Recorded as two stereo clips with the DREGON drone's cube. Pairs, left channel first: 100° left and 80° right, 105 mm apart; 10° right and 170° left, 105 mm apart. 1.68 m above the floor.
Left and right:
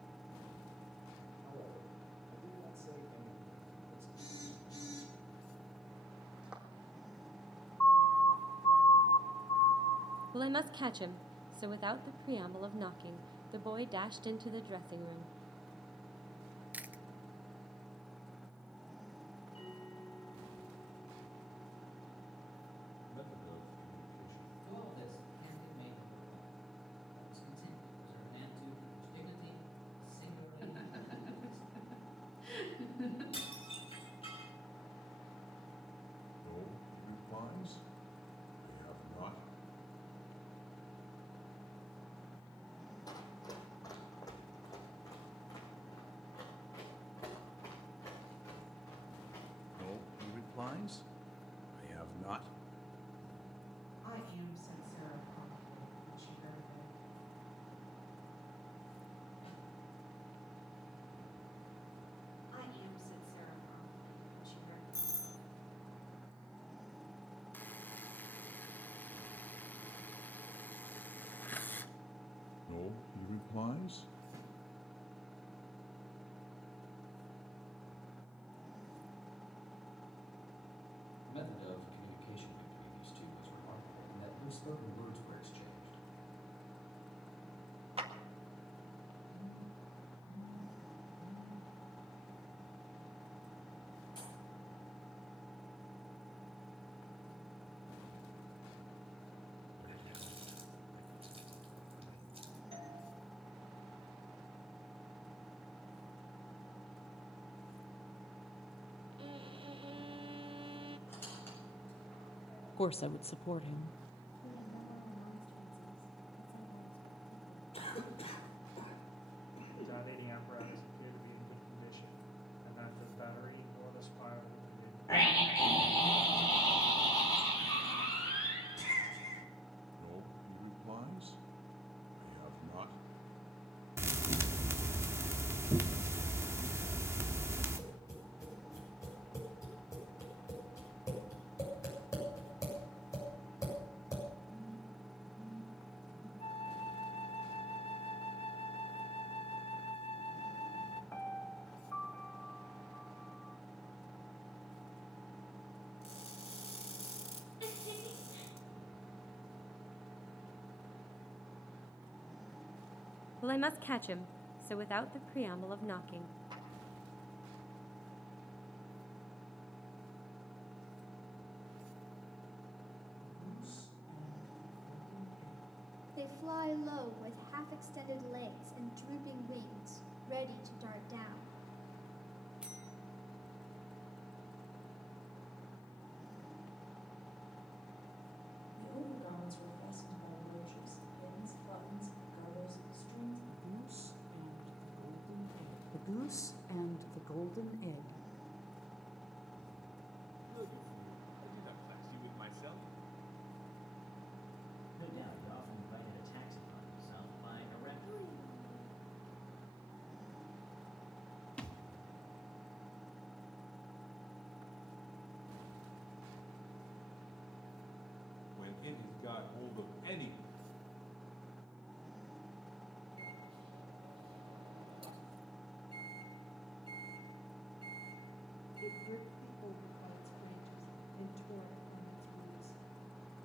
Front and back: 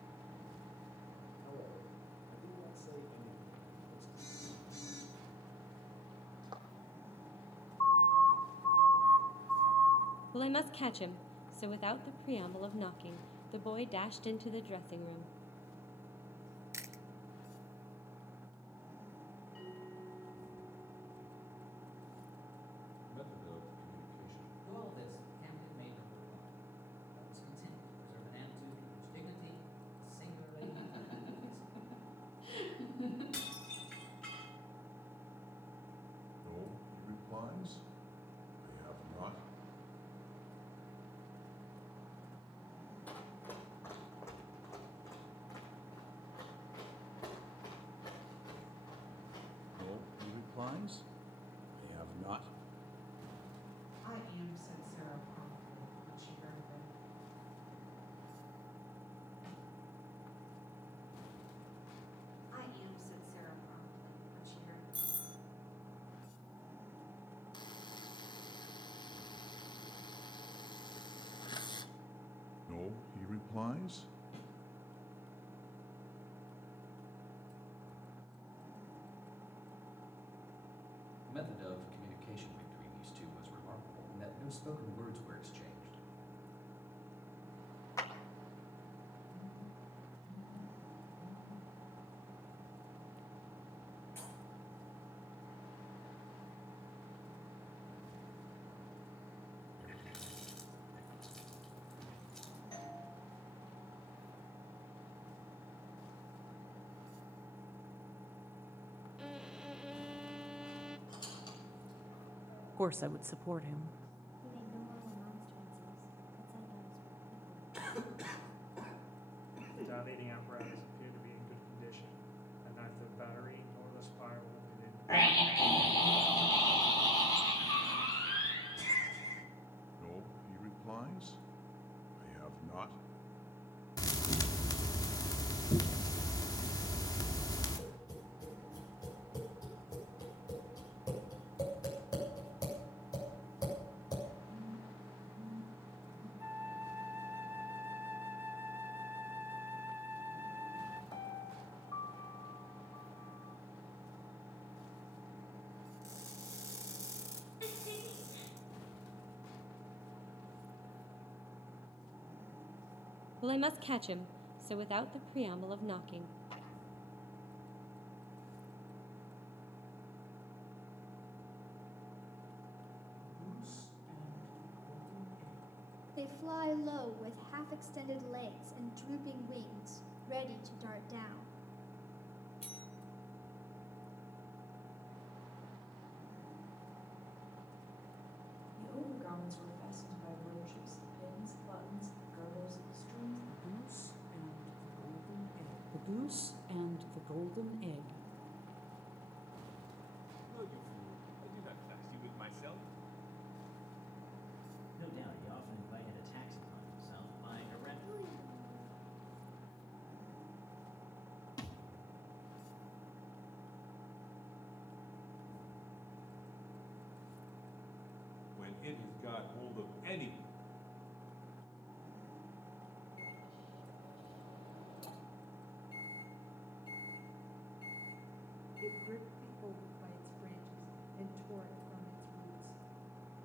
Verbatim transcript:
However, I did not say anything. Well, I must catch him. So without the preamble of knocking, the boy dashed into the dressing room. No replies? They have not. No replies? They have not. I am, said Sarah promptly, when she heard of it. I am, said Sarah promptly, when she heard it. No, he replies. The method of communication between these two was remarkable in that no spoken words were exchanged. Of course I would support him. The detonating apparatus appeared to be in good condition, and neither the battery nor the spiral were No, he replies. I have not. Well, I must catch him, so without the preamble of knocking. They fly low with half-extended legs and drooping wings, ready to dart down. The overgarments were fastened by roaches, pins, buttons, girdles, strings, the goose and the golden egg. The goose and the golden egg. No, you fool. I do not tax you with myself. No doubt you often invited a tax upon yourself by erect. When it has got hold of any It gripped the oak by its branches and tore it from its roots.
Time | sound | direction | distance
1.4 | a man speaking | 15° right | 5 m
4.2 | a phone buzzing | 50° left | 6.5 m
6.4 | footsteps | 160° right | 3 m
7.8 | a siren | 35° left | 2.5 m
10.3 | a woman speaking | 30° right | 0.7 m
16.7 | chewing | 145° right | 0.6 m
19.6 | a bell | 80° left | 6.5 m
23.1 | a man speaking | 45° left | 2.5 m
24.6 | a man speaking | 55° left | 9 m
30.6 | laughter | 25° left | 7 m
33.3 | dishes clattering | 70° left | 6.5 m
36.4 | a man speaking | 130° left | 2.5 m
43.1 | running footsteps | 60° left | 2.5 m
49.8 | a man speaking | 170° right | 1.0 m
54.0 | a woman speaking | 45° left | 8.5 m
59.4 | a snare drum | 80° left | 6 m
62.5 | a woman speaking | 55° left | 7 m
64.9 | a doorbell | 145° left | 1.0 m
67.5 | a buzzer | 30° left | 0.6 m
72.7 | a man speaking | 75° left | 0.6 m
74.3 | a snare drum | 20° right | 4.5 m
81.3 | a man speaking | 80° left | 5 m
88.0 | a clap | 65° right | 1.8 m
89.3 | a phone buzzing | 60° left | 7.5 m
94.2 | a pop | 55° left | 9.5 m
99.8 | a running tap | 95° right | 3 m
102.7 | a doorbell | 60° right | 3.5 m
109.2 | a violin | 105° right | 0.5 m
111.1 | a squeak | 35° left | 7 m
112.8 | a woman speaking | 105° left | 0.5 m
114.4 | a woman speaking | 75° left | 1.4 m
117.7 | a cough | 85° left | 5 m
119.8 | a man speaking | 50° left | 2.5 m
125.1 | a scream | 45° left | 7 m
130.0 | a man speaking | 90° right | 1.0 m
134.0 | a thud | 25° right | 1.5 m
137.8 | tapping | 40° left | 7.5 m
144.5 | a phone buzzing | 165° right | 2.5 m
146.4 | a flute | 105° left | 0.7 m
151.1 | a piano | 35° left | 1.6 m
156.0 | crushing | 110° left | 2.5 m
157.6 | a giggle | 50° left | 5.5 m
163.4 | a woman speaking | 170° left | 0.5 m
166.5 | a clap | 35° right | 4.5 m
173.2 | a woman speaking | 70° left | 6.5 m
176.2 | a woman speaking | 135° right | 1.6 m
182.6 | a bell | straight ahead | 2.5 m
188.8 | a woman speaking | 65° left | 5 m
193.5 | a woman speaking | 80° right | 1.7 m
195.9 | a woman speaking | 160° left | 1.1 m
200.5 | a man speaking | 130° right | 1.9 m
205.0 | a man speaking | 45° left | 3.5 m
208.0 | a child speaking | 140° left | 1.1 m
211.6 | a thud | 25° left | 1.4 m
218.6 | a man speaking | 50° left | 1.9 m
223.2 | a microwave | 45° right | 5 m
228.8 | a woman speaking | 100° left | 2 m